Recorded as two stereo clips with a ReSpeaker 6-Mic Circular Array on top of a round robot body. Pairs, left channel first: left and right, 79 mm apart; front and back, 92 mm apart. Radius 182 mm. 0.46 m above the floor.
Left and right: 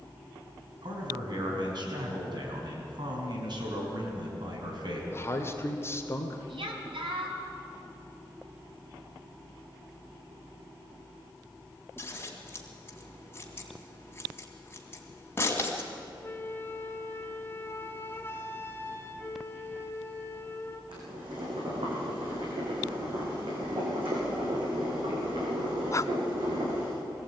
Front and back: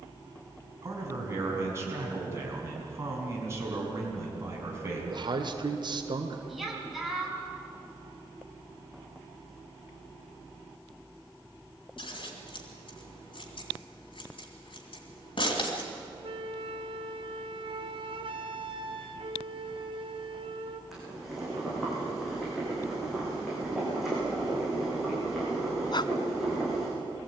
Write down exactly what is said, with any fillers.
Part of her hair had scrambled down and hung in a sort of ringlet by her face. The high street stunk.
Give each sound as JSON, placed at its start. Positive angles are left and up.
{"t": 0.8, "sound": "a man speaking", "azimuth_deg": -120, "distance_m": 5.0}
{"t": 5.1, "sound": "a man speaking", "azimuth_deg": 145, "distance_m": 1.9}
{"t": 6.5, "sound": "a woman speaking", "azimuth_deg": -90, "distance_m": 4.5}
{"t": 12.0, "sound": "scissors", "azimuth_deg": 30, "distance_m": 2.5}
{"t": 16.2, "sound": "a flute", "azimuth_deg": 150, "distance_m": 1.2}
{"t": 20.9, "sound": "boiling", "azimuth_deg": -90, "distance_m": 7.5}
{"t": 25.9, "sound": "breathing", "azimuth_deg": 40, "distance_m": 0.6}